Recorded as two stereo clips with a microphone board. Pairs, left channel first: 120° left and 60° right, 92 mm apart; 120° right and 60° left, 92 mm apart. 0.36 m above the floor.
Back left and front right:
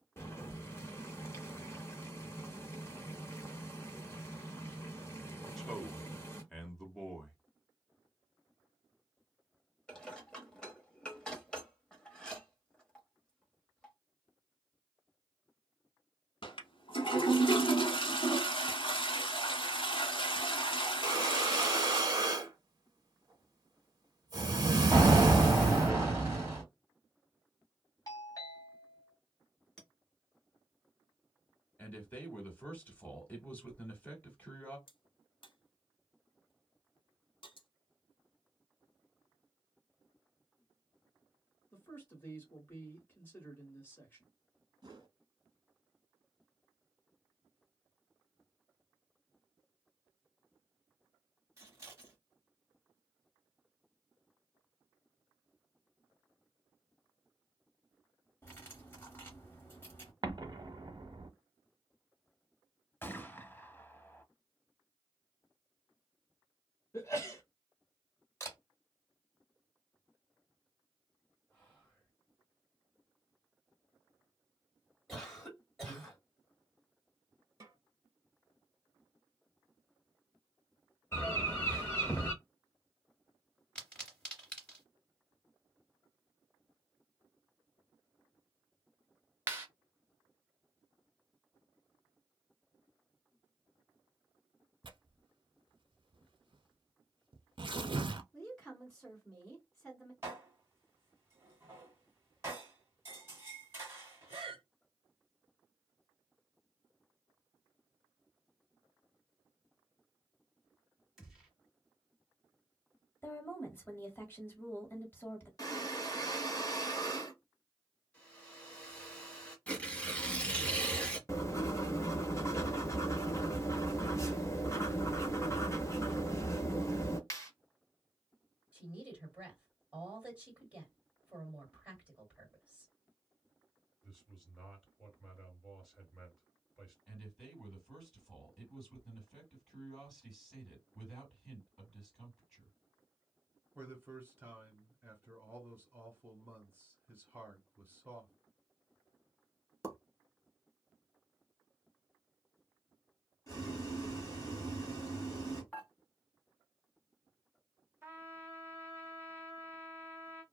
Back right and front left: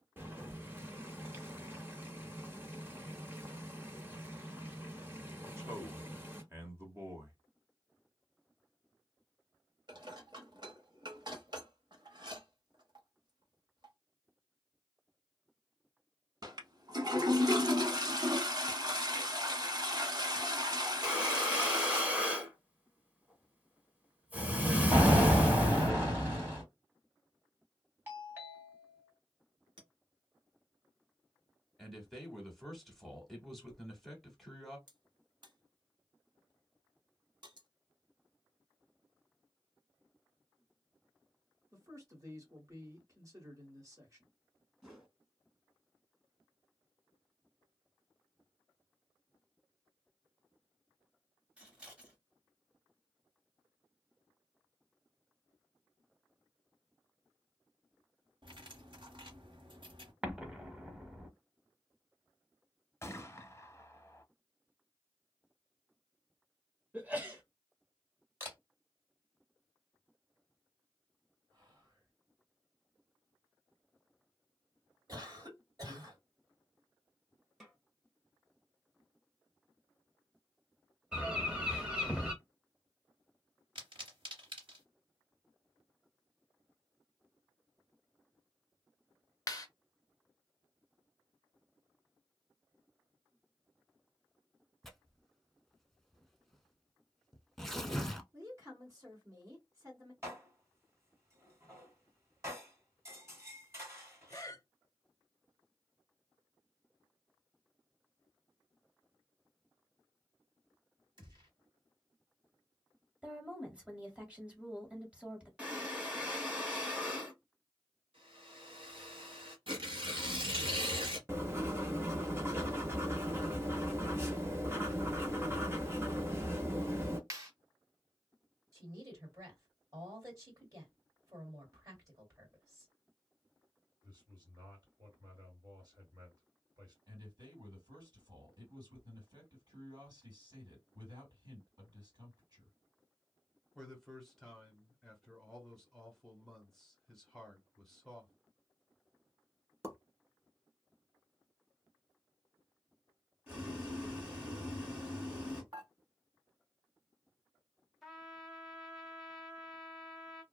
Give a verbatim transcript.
Toad and the Boy. And if they were the first to fall, it was with an effect of curiosity. The first of these will be considered in this section. Come and serve me, said the man. There are moments when the affections rule and absorb the... She needed her breath, all that she could get, for a more practical purpose. This was not what Madame Voss had meant. By... And if they were the first to fall, it was with an effect of curiosity sated, without hint of discomfiture. For the first time, after all those awful months, his heart was soft.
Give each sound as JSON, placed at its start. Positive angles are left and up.
{"t": 0.2, "sound": "boiling", "azimuth_deg": 95, "distance_m": 0.8}
{"t": 5.4, "sound": "a man speaking", "azimuth_deg": 40, "distance_m": 0.9}
{"t": 9.9, "sound": "dishes clattering", "azimuth_deg": 40, "distance_m": 0.9}
{"t": 16.4, "sound": "a toilet flushing", "azimuth_deg": 100, "distance_m": 0.6}
{"t": 21.0, "sound": "breathing", "azimuth_deg": -15, "distance_m": 0.8}
{"t": 24.9, "sound": "an explosion", "azimuth_deg": 0, "distance_m": 2.0}
{"t": 28.1, "sound": "a doorbell", "azimuth_deg": 115, "distance_m": 1.6}
{"t": 29.8, "sound": "a clink", "azimuth_deg": 40, "distance_m": 1.3}
{"t": 31.8, "sound": "a man speaking", "azimuth_deg": 155, "distance_m": 1.1}
{"t": 34.9, "sound": "a crack", "azimuth_deg": 95, "distance_m": 0.6}
{"t": 41.7, "sound": "a man speaking", "azimuth_deg": 70, "distance_m": 1.3}
{"t": 44.8, "sound": "a whoosh", "azimuth_deg": -20, "distance_m": 1.2}
{"t": 51.6, "sound": "scissors", "azimuth_deg": -15, "distance_m": 1.3}
{"t": 58.4, "sound": "cutlery clinking", "azimuth_deg": 55, "distance_m": 1.1}
{"t": 60.2, "sound": "an explosion", "azimuth_deg": -20, "distance_m": 0.7}
{"t": 63.0, "sound": "a gunshot", "azimuth_deg": -175, "distance_m": 0.6}
{"t": 66.9, "sound": "a sneeze", "azimuth_deg": 110, "distance_m": 1.0}
{"t": 68.4, "sound": "a camera shutter", "azimuth_deg": 95, "distance_m": 1.6}
{"t": 71.5, "sound": "whispering", "azimuth_deg": 50, "distance_m": 1.9}
{"t": 75.1, "sound": "a cough", "azimuth_deg": 35, "distance_m": 2.0}
{"t": 77.6, "sound": "a snare drum", "azimuth_deg": -25, "distance_m": 1.3}
{"t": 81.1, "sound": "a bird", "azimuth_deg": 120, "distance_m": 1.2}
{"t": 83.8, "sound": "a pop", "azimuth_deg": 40, "distance_m": 1.7}
{"t": 89.5, "sound": "a clap", "azimuth_deg": -105, "distance_m": 0.8}
{"t": 94.8, "sound": "tearing paper", "azimuth_deg": -35, "distance_m": 0.5}
{"t": 98.3, "sound": "a woman speaking", "azimuth_deg": 45, "distance_m": 1.6}
{"t": 100.2, "sound": "dishes clattering", "azimuth_deg": 0, "distance_m": 1.6}
{"t": 104.3, "sound": "breathing", "azimuth_deg": -65, "distance_m": 0.5}
{"t": 111.2, "sound": "a gunshot", "azimuth_deg": 25, "distance_m": 1.4}
{"t": 113.2, "sound": "a woman speaking", "azimuth_deg": 115, "distance_m": 1.3}
{"t": 115.6, "sound": "breathing", "azimuth_deg": 130, "distance_m": 1.0}
{"t": 118.1, "sound": "a hair dryer", "azimuth_deg": 45, "distance_m": 1.4}
{"t": 119.7, "sound": "tearing paper", "azimuth_deg": 45, "distance_m": 0.9}
{"t": 121.3, "sound": "writing", "azimuth_deg": 100, "distance_m": 0.6}
{"t": 127.3, "sound": "a clap", "azimuth_deg": 90, "distance_m": 0.9}
{"t": 128.7, "sound": "a woman speaking", "azimuth_deg": 15, "distance_m": 1.8}
{"t": 134.0, "sound": "a man speaking", "azimuth_deg": 35, "distance_m": 1.8}
{"t": 137.1, "sound": "a man speaking", "azimuth_deg": 40, "distance_m": 2.0}
{"t": 143.8, "sound": "a man speaking", "azimuth_deg": -45, "distance_m": 1.1}
{"t": 149.8, "sound": "a pop", "azimuth_deg": 0, "distance_m": 0.9}
{"t": 153.5, "sound": "boiling", "azimuth_deg": 120, "distance_m": 1.3}
{"t": 155.7, "sound": "dishes clattering", "azimuth_deg": 45, "distance_m": 1.3}
{"t": 158.0, "sound": "a trumpet", "azimuth_deg": -25, "distance_m": 0.8}